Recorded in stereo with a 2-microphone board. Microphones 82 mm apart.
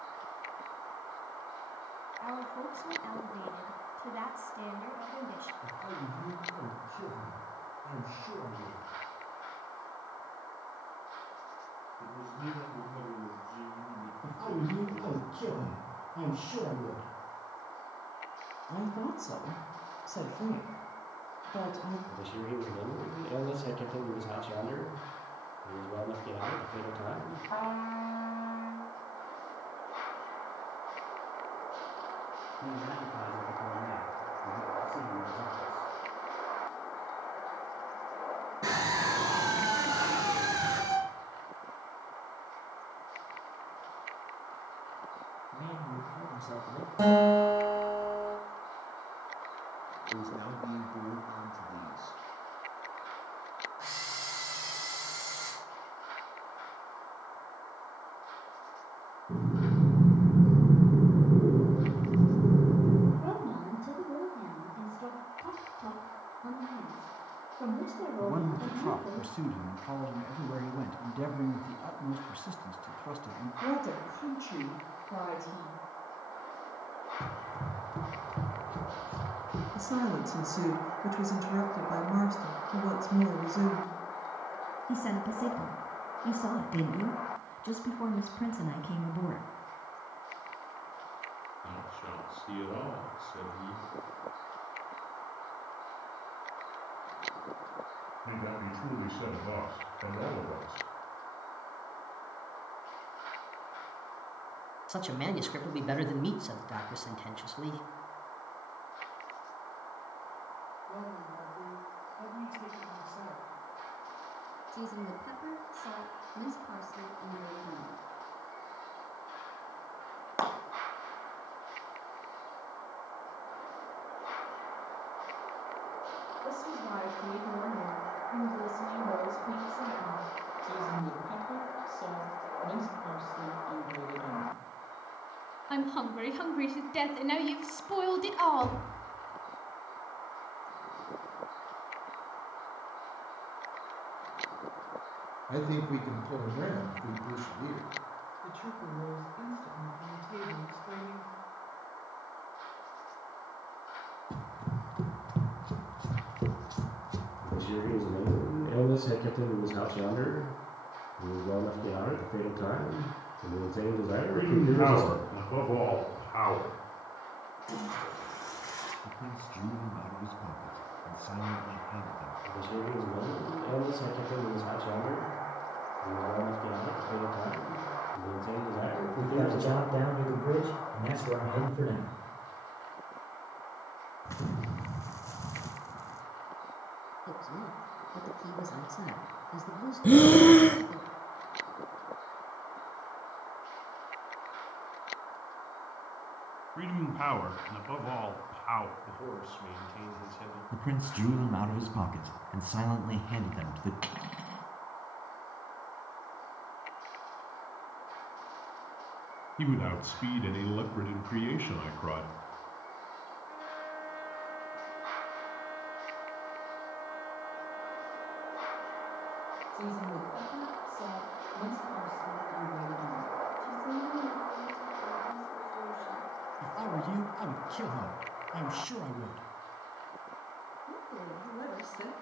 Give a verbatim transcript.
Our hopes were elevated to that standard of ambition. I believe I will kill him. I am sure I will. I believe I will kill him. I am sure I will. I thought so, said Frank. But I... It was here he was living. The illness had kept him in his house yonder. He was well enough to get out at the fatal time. He was occupied with the coronet. We hope to see him in his office. The man who had called himself Lick was now being borne on to these. The one with the trunk pursued him and followed him everywhere he went, endeavoring with the utmost persistence to thrust him in. What a country, cried he. A silence ensued, which was interrupted by Marston, who once more resumed. He set up a signal. You saw it, didn't you? Just before Miss Prince and I came aboard. Thou shalt see it all, said he. May that be truly said of us, and all of us. Such a manuscript will be better than meat, said the doctor sententiously. Well then, Godfrey, let me take it myself. Season with pepper, salt, minced parsley, and grated onion. This was why Theodore North, in glistening rose-pink satin, seasoned with pepper, salt, minced parsley, and grated onion. I'm hungry, hungry to death, and now you've spoiled it all. I think we can pull him round if we persevere. The trooper rose instantly from the table, exclaiming, It was here he was living. Illness had kept him in his house yonder. He was well enough to get out at the fatal time. And the insane desire proved irresistible. Power, above all, power. The prince drew them out of his pocket and silently handed them. It was here he was living. Illness had kept him in his house yonder. He was well enough to get out at the fatal time. And the insane desire proved irresistible. We've got a job down near the bridge, and that's where I'm heading for now. It was locked, but the key was outside, as the blue star was clear. Freedom and power, and above all, power. The horse maintained his handle. The prince drew them out of his pocket and silently handed them to the... He would outspeed any leopard in creation, I cried. Season with pepper, salt, minced parsley, and grated onion. Giuseppe and I will take Bobby's resolution. If I were you, I would kill him. I am sure I would. Hopefully, whoever sent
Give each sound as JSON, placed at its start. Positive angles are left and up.
{"t": 2.2, "sound": "a woman speaking", "side_deg": -30, "distance_m": 1.3}
{"t": 5.6, "sound": "a man speaking", "side_deg": -35, "distance_m": 4.0}
{"t": 12.0, "sound": "a man speaking", "side_deg": -65, "distance_m": 7.5}
{"t": 14.2, "sound": "a man speaking", "side_deg": -10, "distance_m": 5.0}
{"t": 18.7, "sound": "a woman speaking", "side_deg": 40, "distance_m": 3.5}
{"t": 22.1, "sound": "a man speaking", "side_deg": -5, "distance_m": 4.5}
{"t": 27.5, "sound": "a trumpet", "side_deg": 70, "distance_m": 5.0}
{"t": 32.6, "sound": "a man speaking", "side_deg": -30, "distance_m": 3.0}
{"t": 38.6, "sound": "a scream", "side_deg": -50, "distance_m": 3.5}
{"t": 45.5, "sound": "a man speaking", "side_deg": 50, "distance_m": 3.5}
{"t": 47.0, "sound": "a guitar", "side_deg": -45, "distance_m": 5.0}
{"t": 50.1, "sound": "a man speaking", "side_deg": -50, "distance_m": 1.7}
{"t": 53.8, "sound": "a camera shutter", "side_deg": -40, "distance_m": 5.5}
{"t": 59.3, "sound": "breathing", "side_deg": -35, "distance_m": 2.0}
{"t": 63.2, "sound": "a woman speaking", "side_deg": -25, "distance_m": 8.0}
{"t": 68.2, "sound": "a man speaking", "side_deg": -15, "distance_m": 1.2}
{"t": 73.6, "sound": "a woman speaking", "side_deg": 35, "distance_m": 4.0}
{"t": 77.2, "sound": "running footsteps", "side_deg": 0, "distance_m": 2.5}
{"t": 79.8, "sound": "a woman speaking", "side_deg": -45, "distance_m": 2.0}
{"t": 84.9, "sound": "a woman speaking", "side_deg": 25, "distance_m": 1.0}
{"t": 91.6, "sound": "a man speaking", "side_deg": 10, "distance_m": 3.0}
{"t": 98.2, "sound": "a man speaking", "side_deg": -65, "distance_m": 3.5}
{"t": 104.9, "sound": "a man speaking", "side_deg": -10, "distance_m": 1.2}
{"t": 110.9, "sound": "a man speaking", "side_deg": -20, "distance_m": 8.0}
{"t": 114.7, "sound": "a woman speaking", "side_deg": -40, "distance_m": 1.9}
{"t": 120.4, "sound": "a clap", "side_deg": -30, "distance_m": 2.0}
{"t": 126.4, "sound": "a woman speaking", "side_deg": -50, "distance_m": 7.0}
{"t": 130.6, "sound": "a woman speaking", "side_deg": 0, "distance_m": 5.0}
{"t": 135.7, "sound": "a woman speaking", "side_deg": 5, "distance_m": 1.2}
{"t": 138.6, "sound": "tapping", "side_deg": 45, "distance_m": 3.0}
{"t": 145.5, "sound": "a man speaking", "side_deg": -45, "distance_m": 3.5}
{"t": 148.4, "sound": "a woman speaking", "side_deg": -15, "distance_m": 2.5}
{"t": 154.3, "sound": "running footsteps", "side_deg": -80, "distance_m": 2.5}
{"t": 157.4, "sound": "a man speaking", "side_deg": 50, "distance_m": 2.0}
{"t": 164.3, "sound": "a man speaking", "side_deg": 55, "distance_m": 3.5}
{"t": 167.7, "sound": "a toilet flushing", "side_deg": 45, "distance_m": 3.0}
{"t": 169.0, "sound": "a man speaking", "side_deg": 20, "distance_m": 1.7}
{"t": 172.4, "sound": "a man speaking", "side_deg": 60, "distance_m": 4.5}
{"t": 179.2, "sound": "a man speaking", "side_deg": -60, "distance_m": 5.5}
{"t": 184.2, "sound": "an explosion", "side_deg": 40, "distance_m": 1.0}
{"t": 187.3, "sound": "a woman speaking", "side_deg": 55, "distance_m": 1.8}
{"t": 190.0, "sound": "breathing", "side_deg": 20, "distance_m": 0.9}
{"t": 196.8, "sound": "a man speaking", "side_deg": -5, "distance_m": 1.3}
{"t": 199.0, "sound": "a man speaking", "side_deg": 5, "distance_m": 3.5}
{"t": 200.7, "sound": "a man speaking", "side_deg": -20, "distance_m": 1.1}
{"t": 204.0, "sound": "cutlery clinking", "side_deg": -20, "distance_m": 0.6}
{"t": 209.6, "sound": "a man speaking", "side_deg": 25, "distance_m": 1.3}
{"t": 213.5, "sound": "a trumpet", "side_deg": -20, "distance_m": 1.8}
{"t": 219.7, "sound": "a woman speaking", "side_deg": -20, "distance_m": 6.0}
{"t": 223.6, "sound": "a woman speaking", "side_deg": -35, "distance_m": 7.0}
{"t": 226.6, "sound": "a man speaking", "side_deg": -5, "distance_m": 1.1}
{"t": 230.9, "sound": "a woman speaking", "side_deg": 55, "distance_m": 2.5}